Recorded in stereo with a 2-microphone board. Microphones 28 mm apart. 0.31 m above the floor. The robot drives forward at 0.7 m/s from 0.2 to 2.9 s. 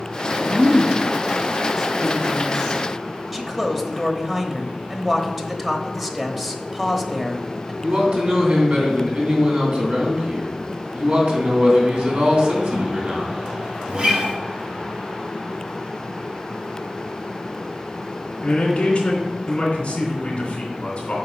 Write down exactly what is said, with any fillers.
She closed the door behind her and, walking to the top of the steps, paused there. You ought to know him better than anyone else around here. You ought to know whether he's at all sensitive or not. In an engagement, you might conceivably defeat one's father.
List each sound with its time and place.
0.4 s a woman speaking: 20° right (ahead or behind), 1.5 m; by 2.8 s 10° right (ahead or behind), 3 m
3.3 s a man speaking: 5° right (ahead or behind), 1.0 m
7.8 s a man speaking: 55° right (ahead or behind), 3 m
13.9 s a guitar: 40° right (ahead or behind), 1.7 m
18.4 s a man speaking: 40° left (ahead or behind), 3 m